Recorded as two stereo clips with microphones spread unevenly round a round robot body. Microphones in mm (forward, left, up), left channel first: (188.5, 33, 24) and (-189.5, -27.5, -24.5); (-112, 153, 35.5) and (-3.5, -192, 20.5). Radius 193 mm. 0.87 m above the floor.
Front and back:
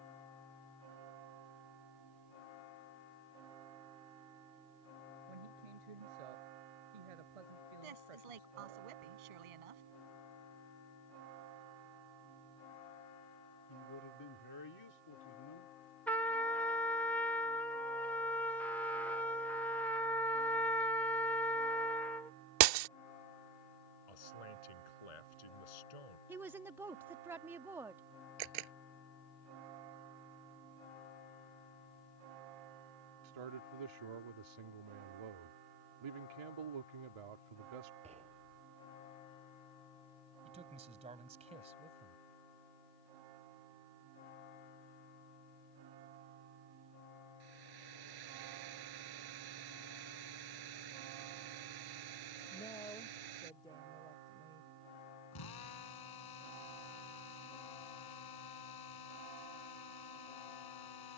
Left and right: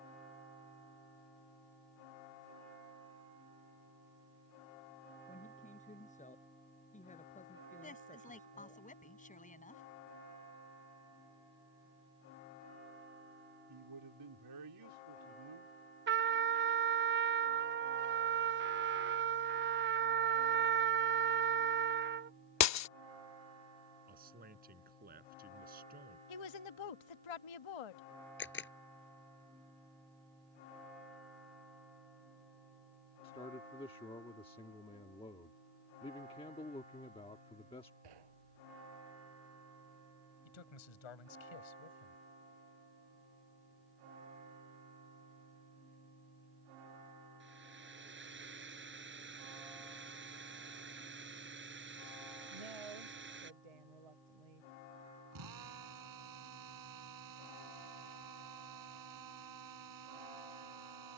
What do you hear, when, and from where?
5.3 s a man speaking: straight behind
7.8 s a woman speaking: straight behind
13.7 s a man speaking: 35° right
16.1 s a trumpet: 85° right
22.6 s breaking glass: 155° left
24.1 s a man speaking: straight ahead
26.3 s a woman speaking: 105° left
28.4 s a camera shutter: 170° left
33.2 s a man speaking: 175° right
38.0 s knocking: 95° right
40.5 s a man speaking: 115° left
47.4 s a hair dryer: 135° right
52.5 s a woman speaking: 70° right
55.3 s a drill: 30° right